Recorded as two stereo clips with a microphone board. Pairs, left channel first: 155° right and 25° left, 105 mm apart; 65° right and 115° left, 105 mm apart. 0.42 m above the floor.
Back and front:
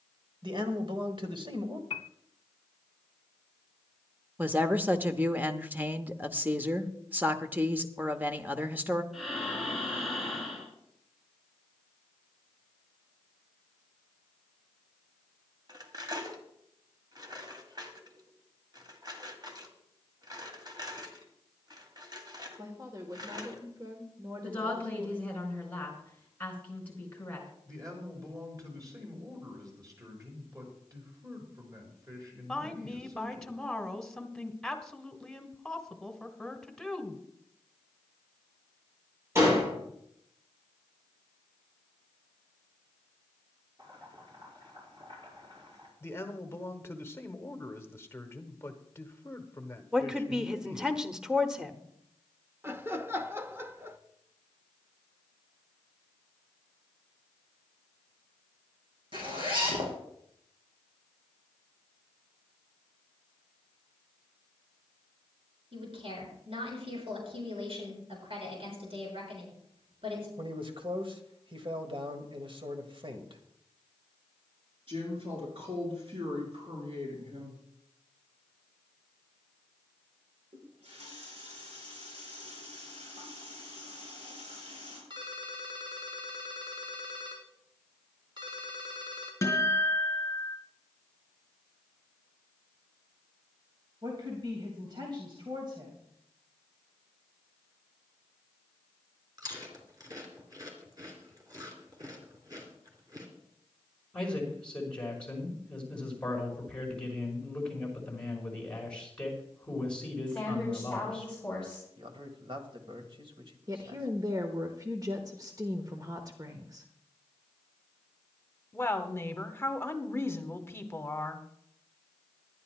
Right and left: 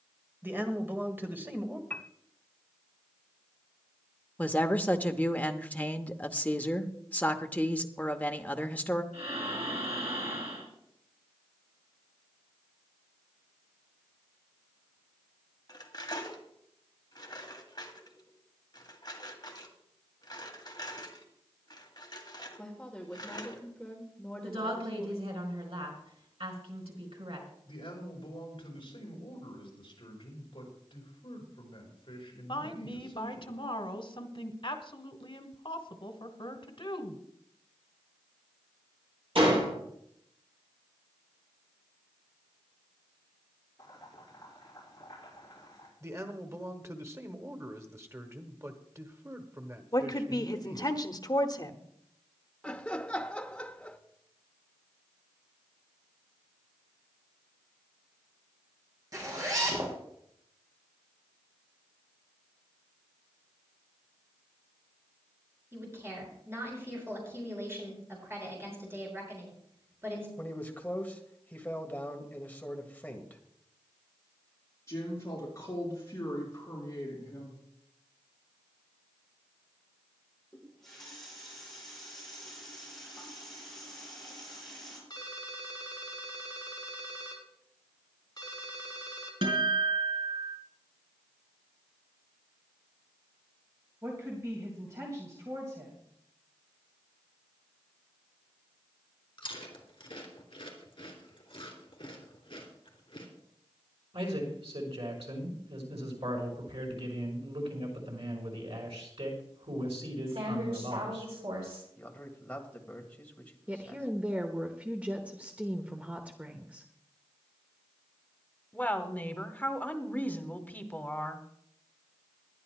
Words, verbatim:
The animal belonged to the same order. Was ever such a view entertained of Caesar, Socrates, or of any other historic? My father was neither confirmed nor The dog laid his head on her lap, asking to be correct. The animal belonged to the same order as the sturgeon, but differed from that fish in Find me by tomorrow something absolutely impossible for her to do. The animal belonged to the same order as the sturgeon, but differed from that What fish could be his intentions towards him? He would care, not in fearful accumulation of credit against a day of reckoning, but in... When he was close, he fell down in a sort of faint. Jim felt a cold fury permeating him. What could be his intentions towards him? Isaac, said Jackson, as Missus Bartle prepared to get in, looking up at the man with the ash stick, who was seated Sandridge on the saddled his horse. The other loved the birches which he possessed. Yet here and there were a few jets of steam from hot springs. Well, neighbor, how unreasonable people are.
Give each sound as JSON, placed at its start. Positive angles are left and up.
{"t": 0.4, "sound": "a man speaking", "azimuth_deg": 45, "distance_m": 1.7}
{"t": 1.9, "sound": "a piano", "azimuth_deg": -140, "distance_m": 0.6}
{"t": 4.4, "sound": "a woman speaking", "azimuth_deg": -20, "distance_m": 0.8}
{"t": 9.1, "sound": "breathing", "azimuth_deg": 110, "distance_m": 4.0}
{"t": 15.7, "sound": "cutlery clinking", "azimuth_deg": -25, "distance_m": 1.8}
{"t": 22.6, "sound": "a woman speaking", "azimuth_deg": 5, "distance_m": 1.6}
{"t": 24.4, "sound": "a woman speaking", "azimuth_deg": 130, "distance_m": 4.5}
{"t": 27.7, "sound": "a man speaking", "azimuth_deg": -30, "distance_m": 6.0}
{"t": 32.5, "sound": "a woman speaking", "azimuth_deg": -75, "distance_m": 1.5}
{"t": 39.4, "sound": "a door slam", "azimuth_deg": 85, "distance_m": 9.5}
{"t": 43.8, "sound": "boiling", "azimuth_deg": -20, "distance_m": 6.0}
{"t": 46.0, "sound": "a man speaking", "azimuth_deg": 155, "distance_m": 1.4}
{"t": 49.9, "sound": "a woman speaking", "azimuth_deg": -60, "distance_m": 1.1}
{"t": 52.6, "sound": "laughter", "azimuth_deg": -5, "distance_m": 0.9}
{"t": 59.1, "sound": "a zipper", "azimuth_deg": 60, "distance_m": 4.5}
{"t": 65.7, "sound": "a woman speaking", "azimuth_deg": 50, "distance_m": 7.0}
{"t": 70.4, "sound": "a man speaking", "azimuth_deg": 5, "distance_m": 1.6}
{"t": 74.9, "sound": "a woman speaking", "azimuth_deg": -5, "distance_m": 5.5}
{"t": 80.5, "sound": "a running tap", "azimuth_deg": 20, "distance_m": 6.0}
{"t": 85.1, "sound": "a ringtone", "azimuth_deg": -20, "distance_m": 3.5}
{"t": 89.4, "sound": "a guitar", "azimuth_deg": 140, "distance_m": 4.5}
{"t": 94.0, "sound": "a woman speaking", "azimuth_deg": 55, "distance_m": 3.0}
{"t": 99.4, "sound": "chewing", "azimuth_deg": -30, "distance_m": 3.0}
{"t": 104.1, "sound": "a man speaking", "azimuth_deg": 125, "distance_m": 5.5}
{"t": 110.3, "sound": "a woman speaking", "azimuth_deg": 125, "distance_m": 3.5}
{"t": 112.0, "sound": "a man speaking", "azimuth_deg": 5, "distance_m": 2.0}
{"t": 113.7, "sound": "a woman speaking", "azimuth_deg": 45, "distance_m": 1.0}
{"t": 118.7, "sound": "a woman speaking", "azimuth_deg": -120, "distance_m": 1.2}